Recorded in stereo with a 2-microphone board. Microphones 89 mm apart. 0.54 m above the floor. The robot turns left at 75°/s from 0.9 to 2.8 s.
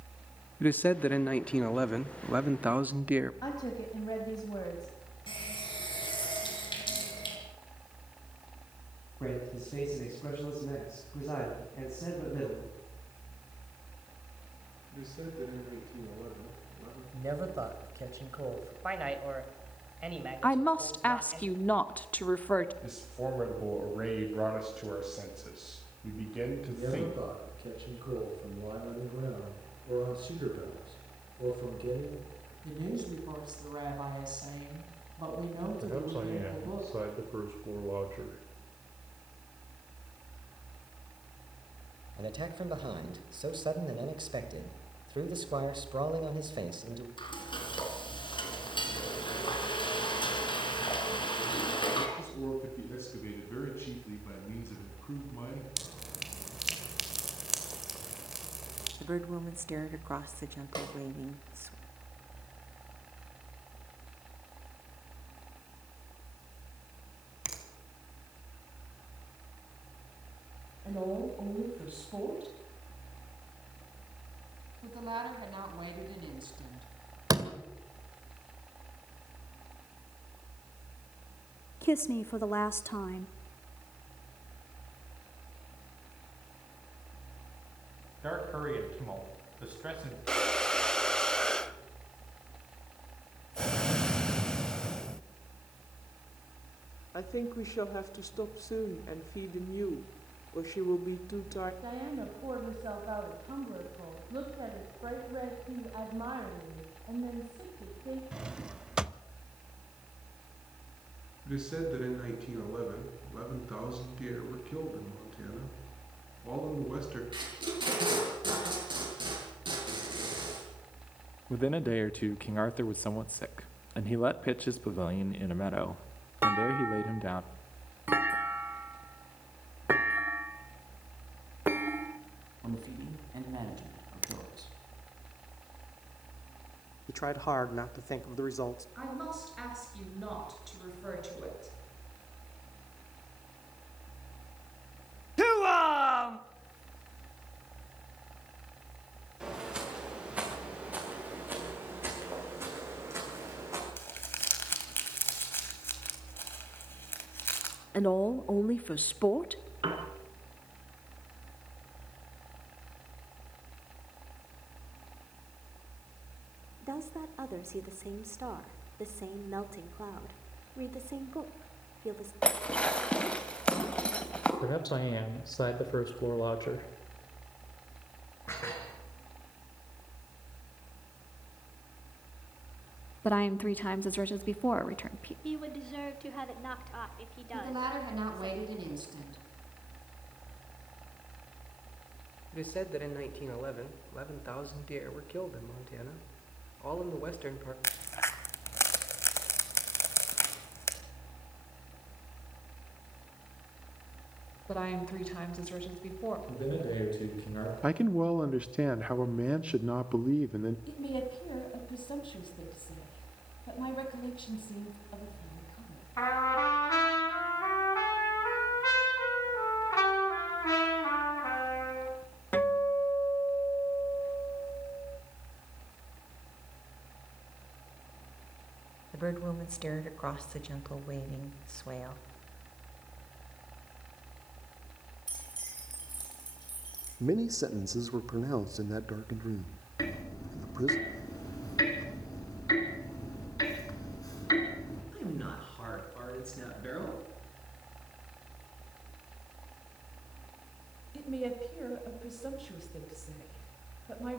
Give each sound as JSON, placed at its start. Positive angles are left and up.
{"t": 0.6, "sound": "a man speaking", "side_deg": 20, "distance_m": 0.6}
{"t": 3.4, "sound": "a woman speaking", "side_deg": 50, "distance_m": 2.5}
{"t": 5.3, "sound": "a running tap", "side_deg": 75, "distance_m": 6.0}
{"t": 9.2, "sound": "a man speaking", "side_deg": 35, "distance_m": 5.5}
{"t": 14.9, "sound": "a man speaking", "side_deg": -60, "distance_m": 9.0}
{"t": 17.1, "sound": "a man speaking", "side_deg": -40, "distance_m": 3.5}
{"t": 18.8, "sound": "a man speaking", "side_deg": -15, "distance_m": 3.0}
{"t": 20.4, "sound": "a woman speaking", "side_deg": 20, "distance_m": 0.9}
{"t": 22.8, "sound": "a man speaking", "side_deg": -5, "distance_m": 3.0}
{"t": 26.7, "sound": "a man speaking", "side_deg": -75, "distance_m": 7.5}
{"t": 32.6, "sound": "a woman speaking", "side_deg": -60, "distance_m": 5.0}
{"t": 35.8, "sound": "a man speaking", "side_deg": -35, "distance_m": 2.5}
{"t": 42.2, "sound": "a man speaking", "side_deg": -70, "distance_m": 2.5}
{"t": 47.2, "sound": "frying", "side_deg": 75, "distance_m": 3.5}
{"t": 52.2, "sound": "a man speaking", "side_deg": 30, "distance_m": 4.5}
{"t": 55.8, "sound": "dripping", "side_deg": -5, "distance_m": 2.5}
{"t": 59.0, "sound": "a woman speaking", "side_deg": -30, "distance_m": 1.2}
{"t": 60.8, "sound": "a snare drum", "side_deg": 60, "distance_m": 3.5}
{"t": 67.5, "sound": "a finger snap", "side_deg": -10, "distance_m": 3.0}
{"t": 70.8, "sound": "a woman speaking", "side_deg": -20, "distance_m": 4.0}
{"t": 74.8, "sound": "a woman speaking", "side_deg": -75, "distance_m": 4.0}
{"t": 77.3, "sound": "a door slam", "side_deg": -50, "distance_m": 1.9}
{"t": 81.8, "sound": "a woman speaking", "side_deg": 30, "distance_m": 0.9}
{"t": 88.2, "sound": "a man speaking", "side_deg": -15, "distance_m": 4.0}
{"t": 90.3, "sound": "breathing", "side_deg": 10, "distance_m": 0.6}
{"t": 97.1, "sound": "a woman speaking", "side_deg": 45, "distance_m": 1.3}
{"t": 101.8, "sound": "a woman speaking", "side_deg": -60, "distance_m": 3.0}
{"t": 108.3, "sound": "a drawer", "side_deg": -10, "distance_m": 0.6}
{"t": 111.5, "sound": "a man speaking", "side_deg": -10, "distance_m": 7.5}
{"t": 117.3, "sound": "tape being pulled", "side_deg": -70, "distance_m": 8.0}
{"t": 121.5, "sound": "a man speaking", "side_deg": 20, "distance_m": 0.6}
{"t": 126.4, "sound": "a clunk", "side_deg": -25, "distance_m": 0.9}
{"t": 132.6, "sound": "a man speaking", "side_deg": -55, "distance_m": 4.5}
{"t": 134.2, "sound": "a finger snap", "side_deg": -20, "distance_m": 0.9}
{"t": 137.1, "sound": "a man speaking", "side_deg": 40, "distance_m": 1.0}
{"t": 138.9, "sound": "a woman speaking", "side_deg": 0, "distance_m": 9.5}
{"t": 145.4, "sound": "a shout", "side_deg": 0, "distance_m": 0.7}
{"t": 149.4, "sound": "footsteps", "side_deg": -10, "distance_m": 8.5}
{"t": 154.0, "sound": "crumpling", "side_deg": 25, "distance_m": 2.5}
{"t": 157.9, "sound": "a woman speaking", "side_deg": 20, "distance_m": 0.7}
{"t": 159.8, "sound": "a piano", "side_deg": -85, "distance_m": 3.0}
{"t": 166.8, "sound": "a woman speaking", "side_deg": -30, "distance_m": 1.6}
{"t": 172.4, "sound": "dishes clattering", "side_deg": 15, "distance_m": 2.5}
{"t": 174.6, "sound": "a man speaking", "side_deg": 50, "distance_m": 1.5}
{"t": 178.5, "sound": "dishes clattering", "side_deg": 30, "distance_m": 6.0}
{"t": 183.2, "sound": "a woman speaking", "side_deg": 20, "distance_m": 0.8}
{"t": 185.4, "sound": "a woman speaking", "side_deg": 10, "distance_m": 1.7}
{"t": 187.5, "sound": "a woman speaking", "side_deg": -65, "distance_m": 5.5}
{"t": 192.5, "sound": "a man speaking", "side_deg": 20, "distance_m": 2.0}
{"t": 197.8, "sound": "a crack", "side_deg": 30, "distance_m": 1.3}
{"t": 204.7, "sound": "a woman speaking", "side_deg": 15, "distance_m": 3.0}
{"t": 206.5, "sound": "a man speaking", "side_deg": 65, "distance_m": 7.5}
{"t": 207.8, "sound": "a man speaking", "side_deg": -15, "distance_m": 0.8}
{"t": 210.9, "sound": "a woman speaking", "side_deg": 80, "distance_m": 4.0}
{"t": 216.2, "sound": "a trumpet", "side_deg": 45, "distance_m": 5.0}
{"t": 222.5, "sound": "a guitar", "side_deg": 20, "distance_m": 0.5}
{"t": 229.1, "sound": "a woman speaking", "side_deg": 10, "distance_m": 1.9}
{"t": 235.3, "sound": "keys jangling", "side_deg": 60, "distance_m": 7.5}
{"t": 237.2, "sound": "a man speaking", "side_deg": -45, "distance_m": 1.0}
{"t": 240.0, "sound": "ticking", "side_deg": 45, "distance_m": 3.5}
{"t": 245.1, "sound": "a man speaking", "side_deg": 10, "distance_m": 8.0}
{"t": 251.1, "sound": "a woman speaking", "side_deg": -5, "distance_m": 3.0}